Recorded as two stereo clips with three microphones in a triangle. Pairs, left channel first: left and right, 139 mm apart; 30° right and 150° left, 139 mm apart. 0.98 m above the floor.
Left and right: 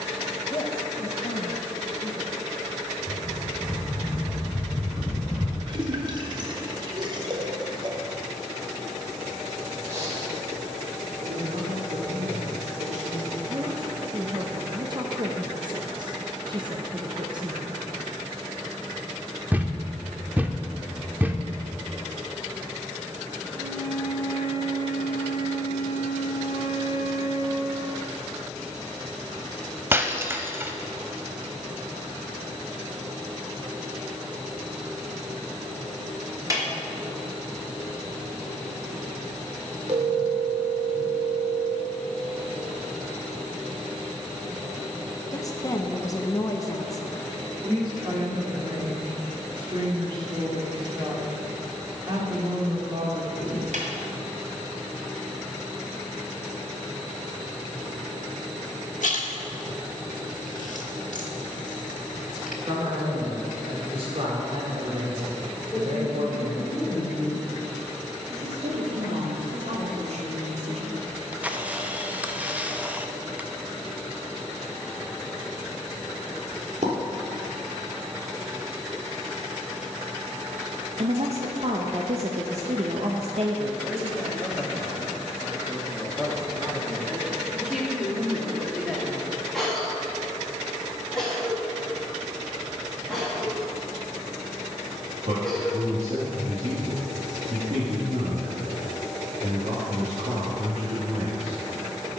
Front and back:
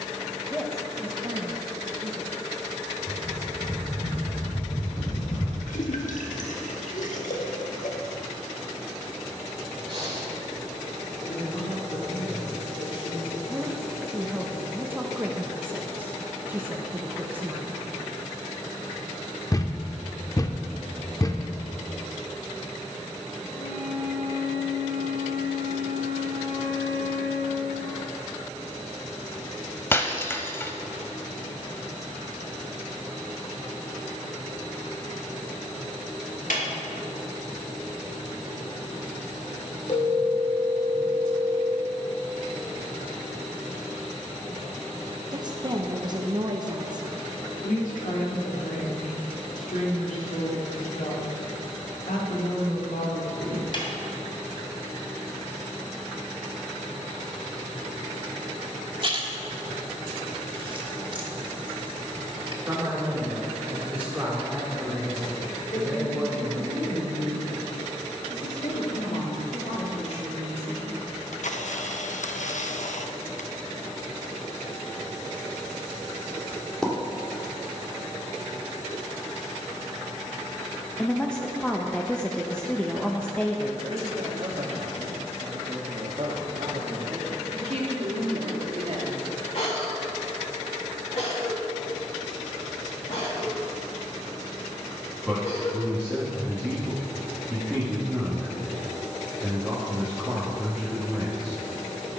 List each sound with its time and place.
0.5 s a woman speaking: 45° left, 1.1 m; by 2.4 s 150° left, 1.5 m
3.1 s a rattle: 15° left, 4 m
5.7 s a splash: 35° right, 1.0 m
9.9 s breathing: 155° right, 3 m
11.2 s a man speaking: 80° right, 3 m
13.5 s a woman speaking: 135° right, 0.8 m
19.5 s a thud: 30° right, 0.6 m
23.5 s a flute: 60° right, 3 m
29.9 s breaking glass: 60° right, 0.8 m
36.5 s a snare drum: 25° right, 2.5 m
39.9 s a phone ringing: 55° right, 2.5 m
45.3 s a woman speaking: 130° left, 0.8 m
47.6 s a woman speaking: 35° right, 2 m
53.7 s a snare drum: 80° right, 2.5 m
59.0 s a splash: 105° left, 1.4 m
62.7 s a man speaking: 135° right, 3.5 m
65.7 s a woman speaking: 5° left, 4 m
68.3 s a woman speaking: 60° right, 2.5 m
71.1 s a camera shutter: 10° right, 0.6 m
76.8 s a pop: 115° right, 1.7 m
81.0 s a woman speaking: 110° right, 0.7 m
83.8 s a man speaking: 170° right, 1.8 m
87.5 s a woman speaking: 175° right, 2.5 m
89.5 s a cough: 5° left, 1.7 m
95.2 s a man speaking: 130° right, 1.8 m